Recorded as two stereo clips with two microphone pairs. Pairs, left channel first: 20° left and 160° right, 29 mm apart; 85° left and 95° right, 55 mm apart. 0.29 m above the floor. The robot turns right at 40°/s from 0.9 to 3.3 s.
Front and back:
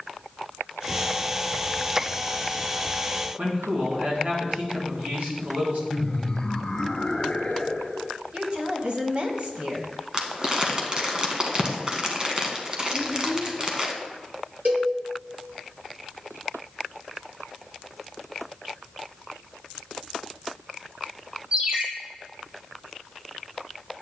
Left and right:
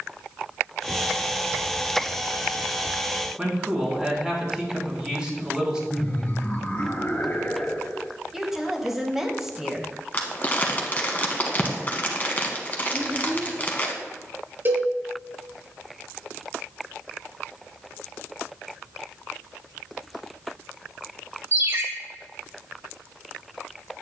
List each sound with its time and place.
3.4 s a man speaking: 175° right, 3 m
5.9 s laughter: 65° left, 1.3 m
8.3 s a woman speaking: straight behind, 1.3 m
10.1 s crumpling: 140° left, 1.1 m
12.9 s a child speaking: 130° right, 2.5 m
14.7 s a cowbell: 145° right, 3.5 m
21.5 s a ringtone: 125° right, 2.5 m